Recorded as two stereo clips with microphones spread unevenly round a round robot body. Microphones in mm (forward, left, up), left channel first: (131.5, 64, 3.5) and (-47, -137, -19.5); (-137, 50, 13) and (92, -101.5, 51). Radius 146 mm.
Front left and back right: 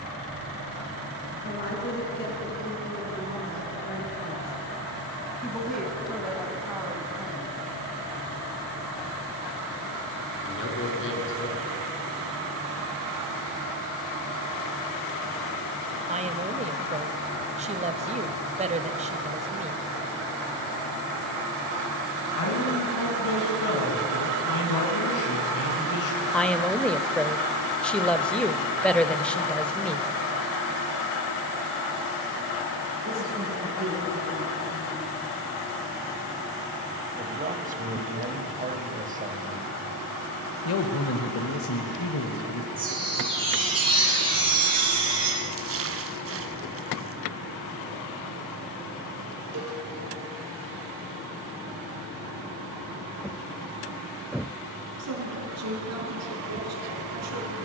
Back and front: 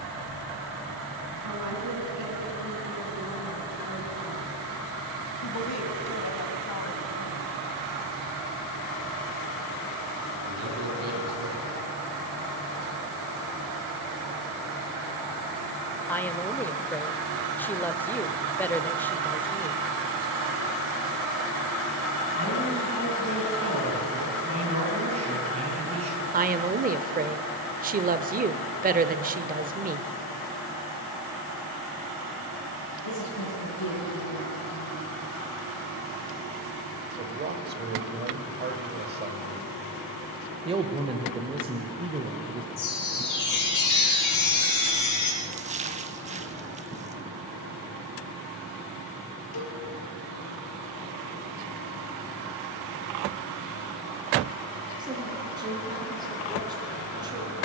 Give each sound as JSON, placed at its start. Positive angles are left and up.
{"t": 1.4, "sound": "a woman speaking", "azimuth_deg": -5, "distance_m": 5.0}
{"t": 5.4, "sound": "a woman speaking", "azimuth_deg": 140, "distance_m": 2.0}
{"t": 10.4, "sound": "a man speaking", "azimuth_deg": 5, "distance_m": 5.0}
{"t": 16.1, "sound": "a woman speaking", "azimuth_deg": -150, "distance_m": 0.9}
{"t": 22.4, "sound": "a man speaking", "azimuth_deg": 40, "distance_m": 4.5}
{"t": 26.3, "sound": "a woman speaking", "azimuth_deg": -45, "distance_m": 0.9}
{"t": 33.0, "sound": "a woman speaking", "azimuth_deg": 170, "distance_m": 7.0}
{"t": 37.2, "sound": "a man speaking", "azimuth_deg": -85, "distance_m": 2.0}
{"t": 40.6, "sound": "a man speaking", "azimuth_deg": 40, "distance_m": 1.2}
{"t": 42.8, "sound": "a chime", "azimuth_deg": 155, "distance_m": 6.5}
{"t": 45.4, "sound": "a splash", "azimuth_deg": -100, "distance_m": 1.7}
{"t": 49.5, "sound": "a cowbell", "azimuth_deg": 175, "distance_m": 4.5}
{"t": 55.0, "sound": "a woman speaking", "azimuth_deg": -110, "distance_m": 5.5}